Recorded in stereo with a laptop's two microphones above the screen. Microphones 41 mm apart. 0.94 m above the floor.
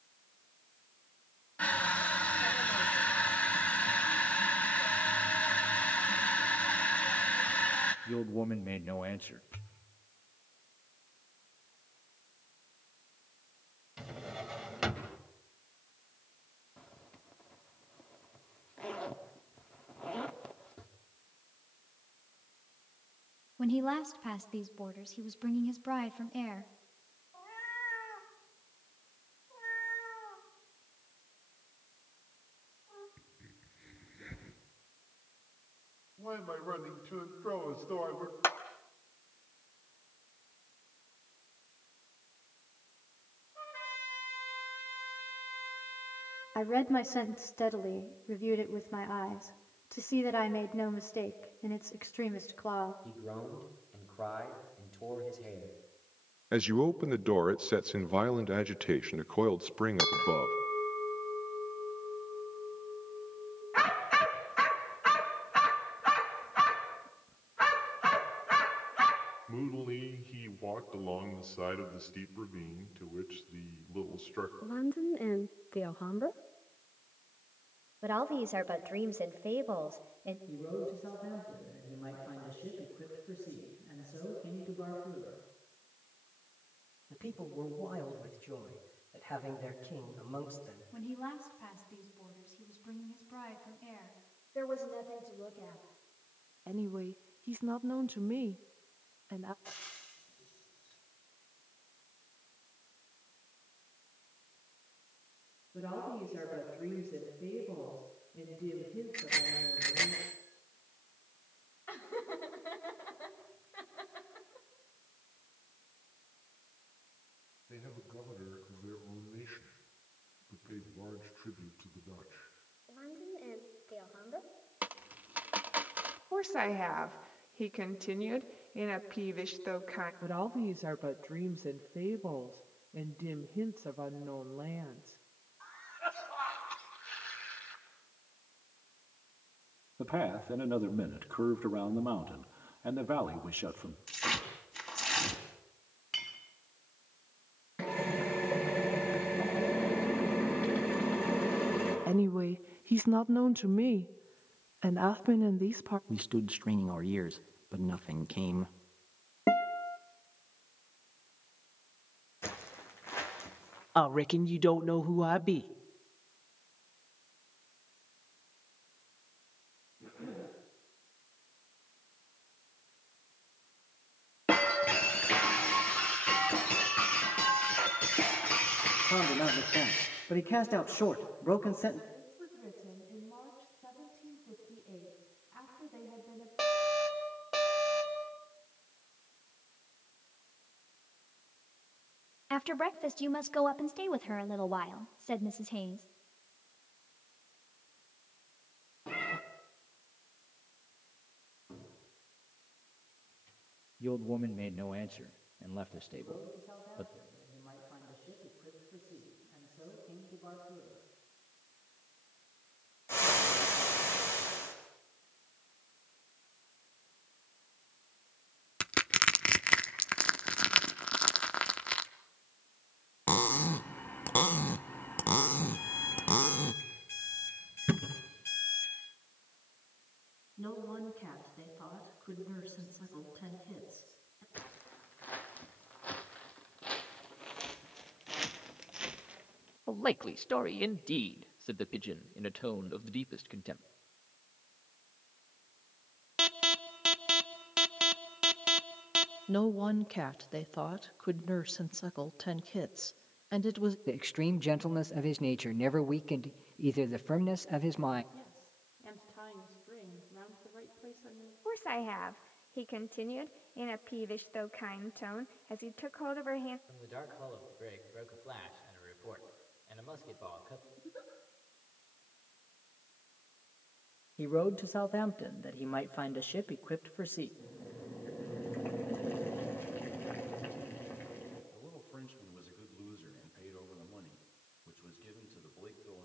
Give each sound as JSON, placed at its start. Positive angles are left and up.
{"t": 1.6, "sound": "crushing", "side_deg": 35, "distance_m": 1.2}
{"t": 8.1, "sound": "a man speaking", "side_deg": 50, "distance_m": 1.3}
{"t": 9.5, "sound": "a pop", "side_deg": 55, "distance_m": 2.0}
{"t": 14.0, "sound": "a drawer", "side_deg": -10, "distance_m": 1.3}
{"t": 16.8, "sound": "a zipper", "side_deg": 25, "distance_m": 1.5}
{"t": 23.6, "sound": "a woman speaking", "side_deg": 5, "distance_m": 1.9}
{"t": 27.3, "sound": "a cat meowing", "side_deg": 80, "distance_m": 2.0}
{"t": 33.2, "sound": "a crack", "side_deg": 5, "distance_m": 5.0}
{"t": 36.2, "sound": "a man speaking", "side_deg": 45, "distance_m": 4.5}
{"t": 38.4, "sound": "a clap", "side_deg": 70, "distance_m": 1.2}
{"t": 43.5, "sound": "a trumpet", "side_deg": 75, "distance_m": 7.0}
{"t": 46.5, "sound": "a woman speaking", "side_deg": 85, "distance_m": 1.8}
{"t": 53.0, "sound": "a man speaking", "side_deg": 25, "distance_m": 5.5}
{"t": 56.5, "sound": "a man speaking", "side_deg": -20, "distance_m": 0.7}
{"t": 60.0, "sound": "a bell", "side_deg": 15, "distance_m": 4.0}
{"t": 63.7, "sound": "a dog barking", "side_deg": 15, "distance_m": 2.5}
{"t": 69.5, "sound": "a man speaking", "side_deg": 25, "distance_m": 2.5}
{"t": 74.6, "sound": "a woman speaking", "side_deg": 45, "distance_m": 0.7}
{"t": 78.0, "sound": "a woman speaking", "side_deg": -65, "distance_m": 1.9}
{"t": 80.5, "sound": "a man speaking", "side_deg": 75, "distance_m": 10.0}
{"t": 87.1, "sound": "a man speaking", "side_deg": 45, "distance_m": 5.5}
{"t": 90.9, "sound": "a woman speaking", "side_deg": 60, "distance_m": 8.0}
{"t": 94.5, "sound": "a woman speaking", "side_deg": 65, "distance_m": 4.0}
{"t": 96.7, "sound": "a woman speaking", "side_deg": -45, "distance_m": 0.7}
{"t": 99.6, "sound": "frying", "side_deg": 30, "distance_m": 4.5}
{"t": 105.7, "sound": "a woman speaking", "side_deg": 70, "distance_m": 10.0}
{"t": 109.1, "sound": "a bicycle bell", "side_deg": 25, "distance_m": 3.5}
{"t": 111.9, "sound": "laughter", "side_deg": 55, "distance_m": 5.5}
{"t": 117.7, "sound": "a man speaking", "side_deg": 85, "distance_m": 6.0}
{"t": 122.9, "sound": "a woman speaking", "side_deg": 20, "distance_m": 5.0}
{"t": 124.8, "sound": "a dropped coin", "side_deg": -40, "distance_m": 0.6}
{"t": 126.3, "sound": "a woman speaking", "side_deg": -15, "distance_m": 1.6}
{"t": 130.2, "sound": "a woman speaking", "side_deg": -70, "distance_m": 1.1}
{"t": 135.6, "sound": "a cough", "side_deg": 35, "distance_m": 5.0}
{"t": 140.0, "sound": "a man speaking", "side_deg": -55, "distance_m": 1.5}
{"t": 144.1, "sound": "tearing paper", "side_deg": 15, "distance_m": 3.0}
{"t": 146.1, "sound": "a clink", "side_deg": 5, "distance_m": 2.5}
{"t": 147.8, "sound": "a drill", "side_deg": 45, "distance_m": 8.0}
{"t": 152.1, "sound": "a woman speaking", "side_deg": -55, "distance_m": 0.6}
{"t": 156.1, "sound": "a man speaking", "side_deg": -25, "distance_m": 0.7}
{"t": 159.5, "sound": "a guitar", "side_deg": 85, "distance_m": 0.7}
{"t": 162.4, "sound": "footsteps", "side_deg": 70, "distance_m": 3.0}
{"t": 163.9, "sound": "a woman speaking", "side_deg": 15, "distance_m": 0.6}
{"t": 170.0, "sound": "a cough", "side_deg": 75, "distance_m": 8.5}
{"t": 174.5, "sound": "breaking glass", "side_deg": 35, "distance_m": 3.0}
{"t": 179.1, "sound": "a man speaking", "side_deg": 75, "distance_m": 1.8}
{"t": 182.1, "sound": "a woman speaking", "side_deg": 50, "distance_m": 7.0}
{"t": 186.6, "sound": "an alarm", "side_deg": -5, "distance_m": 2.5}
{"t": 192.5, "sound": "a woman speaking", "side_deg": 20, "distance_m": 1.1}
{"t": 199.1, "sound": "a cat meowing", "side_deg": 25, "distance_m": 1.9}
{"t": 201.7, "sound": "a cupboard door", "side_deg": 80, "distance_m": 9.5}
{"t": 204.0, "sound": "a man speaking", "side_deg": 20, "distance_m": 1.2}
{"t": 206.1, "sound": "a man speaking", "side_deg": 70, "distance_m": 9.0}
{"t": 213.1, "sound": "frying", "side_deg": 80, "distance_m": 4.5}
{"t": 218.8, "sound": "crushing", "side_deg": 30, "distance_m": 0.6}
{"t": 223.3, "sound": "cutlery clinking", "side_deg": 50, "distance_m": 0.6}
{"t": 225.7, "sound": "an alarm clock", "side_deg": 75, "distance_m": 10.0}
{"t": 227.9, "sound": "a thud", "side_deg": -40, "distance_m": 1.9}
{"t": 230.6, "sound": "a woman speaking", "side_deg": 45, "distance_m": 10.0}
{"t": 234.5, "sound": "footsteps", "side_deg": 45, "distance_m": 3.0}
{"t": 239.9, "sound": "a man speaking", "side_deg": 25, "distance_m": 0.7}
{"t": 246.4, "sound": "an alarm", "side_deg": -15, "distance_m": 1.3}
{"t": 249.5, "sound": "a woman speaking", "side_deg": 15, "distance_m": 0.8}
{"t": 254.1, "sound": "a man speaking", "side_deg": 0, "distance_m": 0.6}
{"t": 258.3, "sound": "a woman speaking", "side_deg": 50, "distance_m": 3.0}
{"t": 261.6, "sound": "a woman speaking", "side_deg": 50, "distance_m": 1.3}
{"t": 266.9, "sound": "a man speaking", "side_deg": 20, "distance_m": 4.0}
{"t": 271.0, "sound": "a giggle", "side_deg": 85, "distance_m": 5.0}
{"t": 274.4, "sound": "a man speaking", "side_deg": 55, "distance_m": 1.4}
{"t": 277.6, "sound": "boiling", "side_deg": 60, "distance_m": 4.0}
{"t": 281.7, "sound": "a man speaking", "side_deg": 50, "distance_m": 5.0}